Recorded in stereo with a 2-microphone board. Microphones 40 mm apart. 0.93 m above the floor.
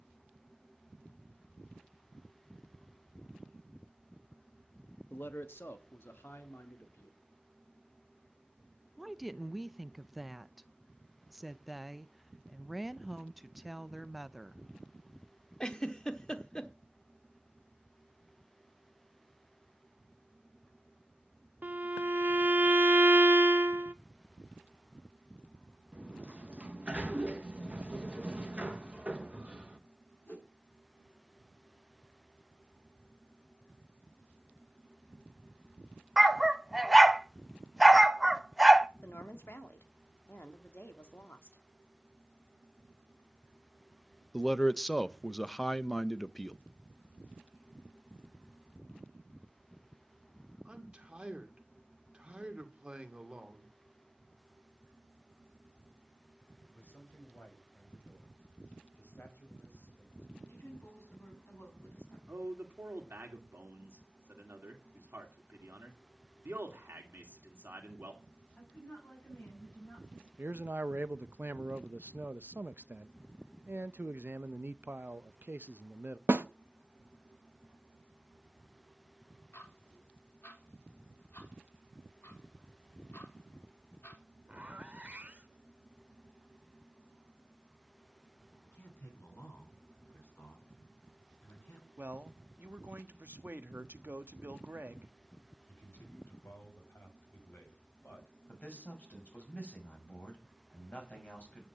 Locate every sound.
5.1 s a man speaking: 70° left (ahead or behind), 0.9 m; by 7.1 s 80° left, 2.5 m
9.0 s a woman speaking: centre (ahead or behind), 0.6 m
15.6 s a giggle: 20° left (ahead or behind), 1.2 m
21.6 s a violin: 50° right (ahead or behind), 0.8 m
25.9 s a sliding door: 30° right (ahead or behind), 1.2 m
30.3 s a whoosh: 70° left (ahead or behind), 7.5 m
36.2 s a dog barking: 15° right (ahead or behind), 0.6 m
39.0 s a woman speaking: 75° left (ahead or behind), 1.8 m
44.3 s a man speaking: 20° left (ahead or behind), 0.6 m
50.6 s a man speaking: 25° right (ahead or behind), 2 m
56.7 s a man speaking: 65° left (ahead or behind), 4.5 m
60.5 s a woman speaking: 85° left, 5.5 m
62.3 s a man speaking: 65° right (ahead or behind), 2.5 m
68.6 s a woman speaking: 65° left (ahead or behind), 8 m
70.4 s a man speaking: 50° right (ahead or behind), 0.6 m
76.3 s a snare drum: 65° right (ahead or behind), 0.8 m
79.5 s ticking: 75° left (ahead or behind), 3 m
84.5 s a zipper: 40° right (ahead or behind), 1.0 m
88.6 s a man speaking: 70° left (ahead or behind), 8.5 m
92.0 s a man speaking: 60° right (ahead or behind), 1.1 m
95.7 s a man speaking: 70° left (ahead or behind), 6.5 m
98.5 s a man speaking: 40° left (ahead or behind), 6.5 m